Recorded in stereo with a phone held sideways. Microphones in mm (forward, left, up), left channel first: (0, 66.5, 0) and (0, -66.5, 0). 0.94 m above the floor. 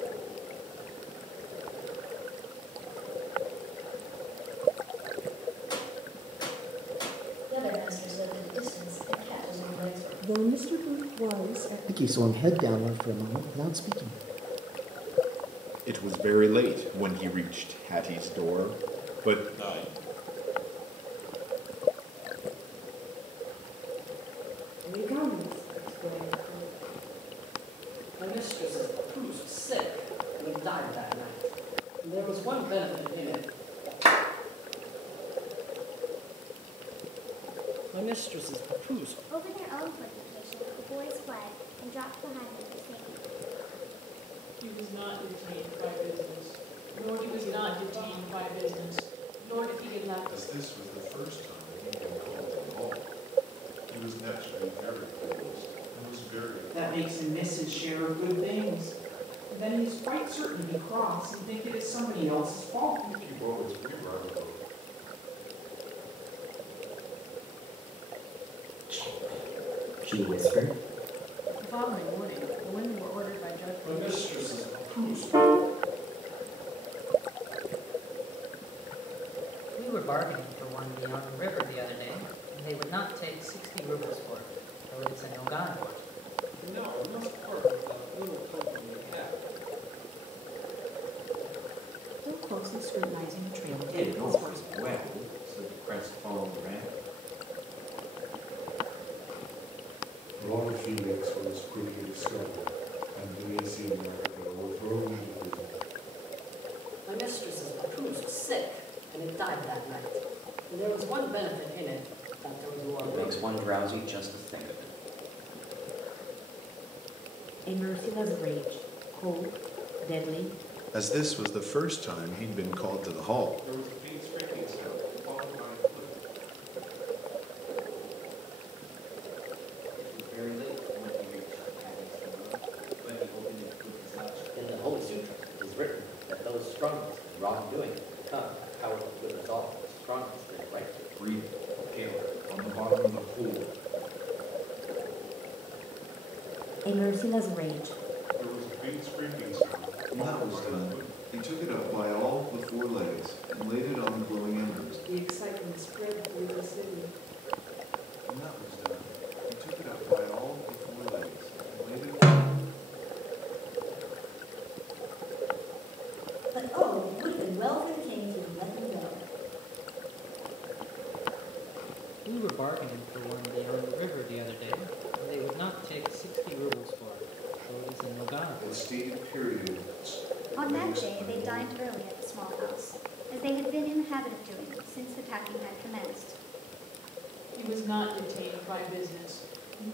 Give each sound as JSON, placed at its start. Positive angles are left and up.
{"t": 5.7, "sound": "a gunshot", "side_deg": 35, "distance_m": 0.8}
{"t": 7.5, "sound": "a woman speaking", "side_deg": -65, "distance_m": 4.0}
{"t": 10.2, "sound": "a woman speaking", "side_deg": -45, "distance_m": 0.5}
{"t": 11.9, "sound": "a man speaking", "side_deg": -30, "distance_m": 0.6}
{"t": 15.9, "sound": "a man speaking", "side_deg": -70, "distance_m": 0.6}
{"t": 19.5, "sound": "a man speaking", "side_deg": 20, "distance_m": 1.1}
{"t": 24.9, "sound": "a woman speaking", "side_deg": -80, "distance_m": 1.9}
{"t": 28.2, "sound": "a man speaking", "side_deg": -35, "distance_m": 2.0}
{"t": 34.0, "sound": "a clap", "side_deg": -55, "distance_m": 1.4}
{"t": 37.9, "sound": "a man speaking", "side_deg": -65, "distance_m": 0.6}
{"t": 39.3, "sound": "a woman speaking", "side_deg": -10, "distance_m": 1.5}
{"t": 44.6, "sound": "a woman speaking", "side_deg": -65, "distance_m": 1.5}
{"t": 47.2, "sound": "a woman speaking", "side_deg": -40, "distance_m": 2.0}
{"t": 50.3, "sound": "a man speaking", "side_deg": -45, "distance_m": 2.5}
{"t": 56.7, "sound": "a woman speaking", "side_deg": -65, "distance_m": 2.5}
{"t": 63.0, "sound": "a man speaking", "side_deg": -85, "distance_m": 2.5}
{"t": 68.9, "sound": "a man speaking", "side_deg": -20, "distance_m": 1.6}
{"t": 71.6, "sound": "a woman speaking", "side_deg": 20, "distance_m": 1.6}
{"t": 73.8, "sound": "a man speaking", "side_deg": -55, "distance_m": 3.5}
{"t": 75.3, "sound": "a piano", "side_deg": -30, "distance_m": 1.4}
{"t": 79.8, "sound": "a man speaking", "side_deg": 20, "distance_m": 1.3}
{"t": 86.6, "sound": "a man speaking", "side_deg": -65, "distance_m": 1.6}
{"t": 92.2, "sound": "a woman speaking", "side_deg": -55, "distance_m": 1.0}
{"t": 93.6, "sound": "a man speaking", "side_deg": -20, "distance_m": 1.6}
{"t": 100.4, "sound": "a man speaking", "side_deg": -75, "distance_m": 4.5}
{"t": 107.1, "sound": "a man speaking", "side_deg": -20, "distance_m": 2.5}
{"t": 113.0, "sound": "a man speaking", "side_deg": -30, "distance_m": 1.6}
{"t": 117.7, "sound": "a woman speaking", "side_deg": 15, "distance_m": 1.2}
{"t": 120.9, "sound": "a man speaking", "side_deg": 0, "distance_m": 0.7}
{"t": 123.6, "sound": "a man speaking", "side_deg": -65, "distance_m": 3.5}
{"t": 130.0, "sound": "a man speaking", "side_deg": -35, "distance_m": 1.6}
{"t": 134.6, "sound": "a man speaking", "side_deg": -50, "distance_m": 2.0}
{"t": 141.2, "sound": "a man speaking", "side_deg": -45, "distance_m": 2.0}
{"t": 146.8, "sound": "a woman speaking", "side_deg": 20, "distance_m": 0.9}
{"t": 148.4, "sound": "a man speaking", "side_deg": -45, "distance_m": 3.0}
{"t": 150.1, "sound": "a man speaking", "side_deg": -75, "distance_m": 3.0}
{"t": 155.1, "sound": "a woman speaking", "side_deg": -45, "distance_m": 1.8}
{"t": 158.3, "sound": "a man speaking", "side_deg": 15, "distance_m": 1.4}
{"t": 162.2, "sound": "a snare drum", "side_deg": -20, "distance_m": 0.9}
{"t": 166.5, "sound": "a woman speaking", "side_deg": -40, "distance_m": 2.5}
{"t": 172.3, "sound": "a man speaking", "side_deg": 50, "distance_m": 0.6}
{"t": 178.6, "sound": "a man speaking", "side_deg": -60, "distance_m": 3.5}
{"t": 180.6, "sound": "a woman speaking", "side_deg": -5, "distance_m": 1.4}
{"t": 187.6, "sound": "a woman speaking", "side_deg": -25, "distance_m": 3.0}